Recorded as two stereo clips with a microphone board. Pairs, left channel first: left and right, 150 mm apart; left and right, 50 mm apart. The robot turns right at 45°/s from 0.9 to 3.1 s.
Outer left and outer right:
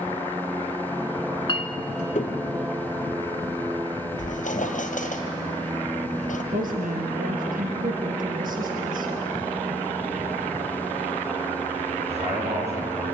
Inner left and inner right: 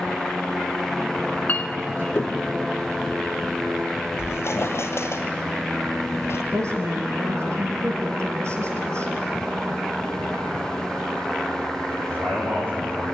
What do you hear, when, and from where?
1.2 s a clink: 25° left (ahead or behind), 0.9 m; by 2.4 s 55° left (ahead or behind), 0.9 m
4.2 s a squeak: 60° left (ahead or behind), 2 m
6.5 s a woman speaking: 70° right (ahead or behind), 3 m
12.0 s a man speaking: 45° right (ahead or behind), 8.5 m